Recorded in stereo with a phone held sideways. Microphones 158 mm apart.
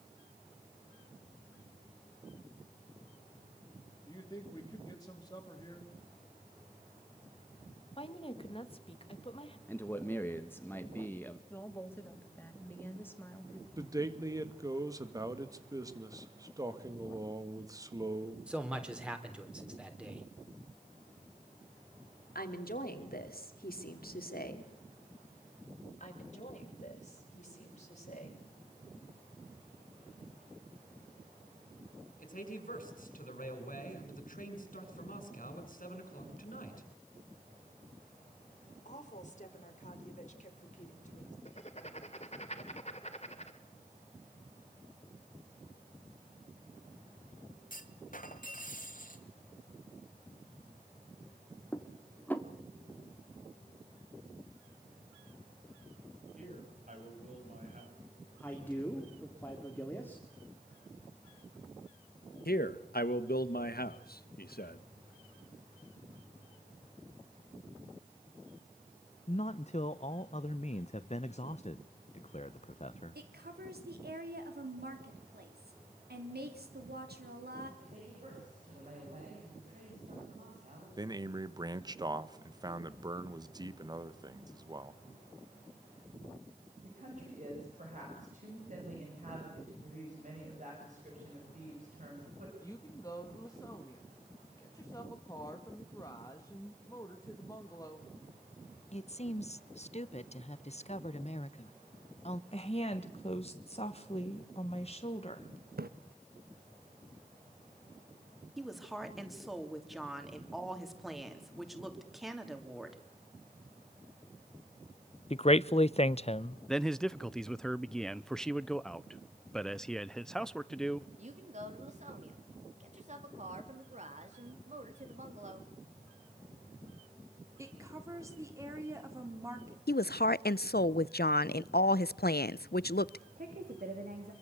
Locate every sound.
4.0 s a man speaking: 25° left (ahead or behind), 2.5 m
8.0 s a woman speaking: 35° left (ahead or behind), 2.5 m
9.7 s a man speaking: 15° left (ahead or behind), 1.3 m
11.5 s a woman speaking: 15° left (ahead or behind), 3 m
13.8 s a man speaking: 20° right (ahead or behind), 1.8 m
18.5 s a man speaking: 5° right (ahead or behind), 3.5 m
22.4 s a woman speaking: 70° left (ahead or behind), 3 m
26.0 s a woman speaking: 45° left (ahead or behind), 7.5 m
32.2 s a man speaking: 60° left (ahead or behind), 7.5 m
38.9 s a woman speaking: 50° left (ahead or behind), 4 m
41.5 s writing: 40° left (ahead or behind), 2 m
47.7 s a clunk: 60° left (ahead or behind), 2 m
51.7 s dishes clattering: 10° left (ahead or behind), 1.8 m
56.4 s a man speaking: 50° right (ahead or behind), 7 m
58.4 s a man speaking: 10° left (ahead or behind), 2.5 m
62.5 s a man speaking: 75° left (ahead or behind), 1.3 m
69.3 s a man speaking: 45° left (ahead or behind), 0.6 m
73.2 s a woman speaking: 85° right, 3.5 m
77.8 s a man speaking: 50° right (ahead or behind), 10 m
81.0 s a man speaking: 25° right (ahead or behind), 1.1 m
86.8 s a woman speaking: 50° right (ahead or behind), 6.5 m
92.6 s a woman speaking: 20° left (ahead or behind), 1.8 m
98.9 s a woman speaking: 45° left (ahead or behind), 1.0 m
102.5 s a woman speaking: 40° left (ahead or behind), 1.4 m
105.8 s a splash: 75° right (ahead or behind), 0.9 m
108.6 s a woman speaking: centre (ahead or behind), 3 m
115.3 s a man speaking: 40° left (ahead or behind), 0.5 m
116.7 s a man speaking: 5° left (ahead or behind), 0.5 m
121.2 s a woman speaking: 45° right (ahead or behind), 3.5 m
127.6 s a woman speaking: 20° right (ahead or behind), 4 m
129.9 s a woman speaking: 80° left, 0.5 m
133.4 s a woman speaking: 60° right (ahead or behind), 3 m